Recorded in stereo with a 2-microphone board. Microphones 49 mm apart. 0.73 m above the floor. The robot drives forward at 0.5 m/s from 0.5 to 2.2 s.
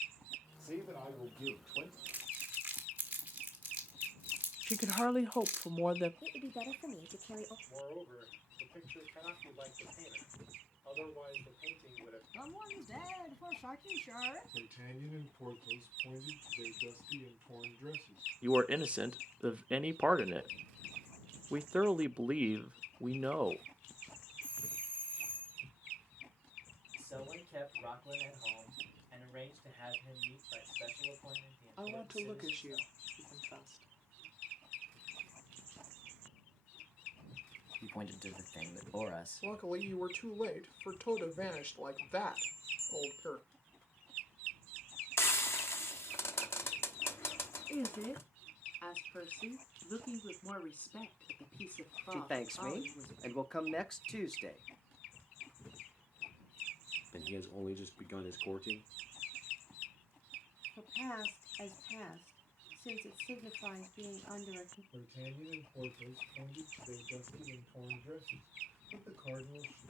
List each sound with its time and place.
0.6 s a man speaking: 20° right (ahead or behind), 3 m; by 2.0 s 15° right (ahead or behind), 3.5 m
2.1 s crumpling: 35° right (ahead or behind), 1.4 m
4.7 s a woman speaking: 5° left (ahead or behind), 0.5 m
6.2 s a woman speaking: 35° left (ahead or behind), 0.6 m
7.7 s a man speaking: 30° left (ahead or behind), 3.5 m
12.3 s a man speaking: 25° left (ahead or behind), 0.7 m
14.5 s a man speaking: 30° right (ahead or behind), 5 m
18.4 s a man speaking: 25° right (ahead or behind), 0.5 m
24.4 s a doorbell: 30° right (ahead or behind), 5.5 m
27.0 s a man speaking: 30° right (ahead or behind), 6 m
31.8 s a woman speaking: 10° right (ahead or behind), 1.3 m
37.8 s a man speaking: 40° left (ahead or behind), 1.2 m
39.4 s a woman speaking: 35° left (ahead or behind), 1.2 m
42.4 s a bell: 50° right (ahead or behind), 5 m
45.2 s frying: 60° left (ahead or behind), 0.9 m
47.7 s a woman speaking: 40° left (ahead or behind), 1.7 m
52.1 s a man speaking: 10° left (ahead or behind), 0.8 m
57.1 s a man speaking: 55° left (ahead or behind), 0.7 m
60.8 s a woman speaking: 50° left (ahead or behind), 1.5 m
64.9 s a man speaking: 35° right (ahead or behind), 3 m